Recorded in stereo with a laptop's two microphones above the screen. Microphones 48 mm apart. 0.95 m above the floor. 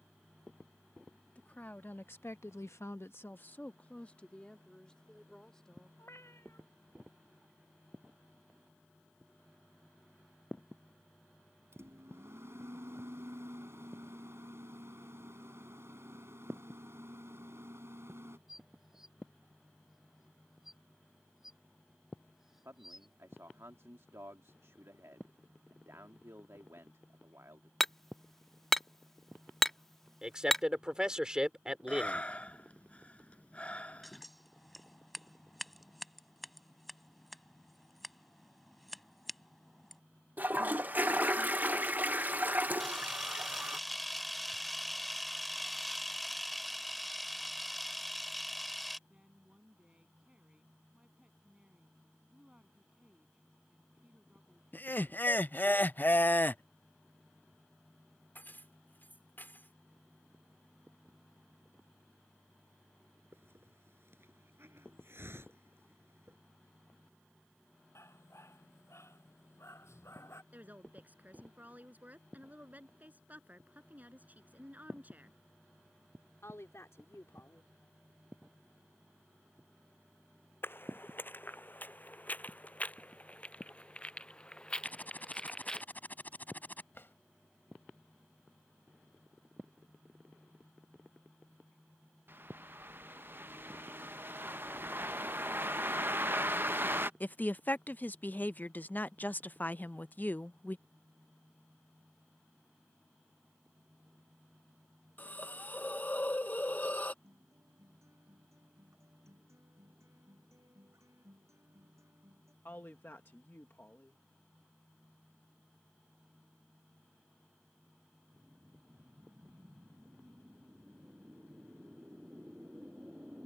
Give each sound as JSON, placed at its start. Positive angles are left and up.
{"t": 1.4, "sound": "a woman speaking", "side_deg": 35}
{"t": 6.0, "sound": "a cat meowing", "side_deg": 70}
{"t": 11.7, "sound": "a microwave", "side_deg": -60}
{"t": 18.5, "sound": "dishes clattering", "side_deg": -5}
{"t": 22.6, "sound": "a man speaking", "side_deg": -75}
{"t": 27.8, "sound": "hammering", "side_deg": 5}
{"t": 30.2, "sound": "a man speaking", "side_deg": -15}
{"t": 31.9, "sound": "breathing", "side_deg": 25}
{"t": 34.0, "sound": "scissors", "side_deg": 0}
{"t": 40.4, "sound": "a toilet flushing", "side_deg": -35}
{"t": 42.8, "sound": "a camera shutter", "side_deg": 0}
{"t": 49.1, "sound": "a woman speaking", "side_deg": -15}
{"t": 54.7, "sound": "laughter", "side_deg": 40}
{"t": 58.4, "sound": "keys jangling", "side_deg": 45}
{"t": 63.3, "sound": "a hiss", "side_deg": -55}
{"t": 68.0, "sound": "a dog barking", "side_deg": 70}
{"t": 70.5, "sound": "a woman speaking", "side_deg": -35}
{"t": 76.4, "sound": "a woman speaking", "side_deg": 80}
{"t": 80.6, "sound": "footsteps", "side_deg": 50}
{"t": 84.8, "sound": "typing on a keyboard", "side_deg": 35}
{"t": 86.9, "sound": "a drawer", "side_deg": 50}
{"t": 92.3, "sound": "a bird", "side_deg": -50}
{"t": 97.2, "sound": "a woman speaking", "side_deg": 35}
{"t": 105.2, "sound": "a hiss", "side_deg": 40}
{"t": 107.2, "sound": "a guitar", "side_deg": -90}
{"t": 112.7, "sound": "a woman speaking", "side_deg": 50}
{"t": 118.3, "sound": "a whoosh", "side_deg": -20}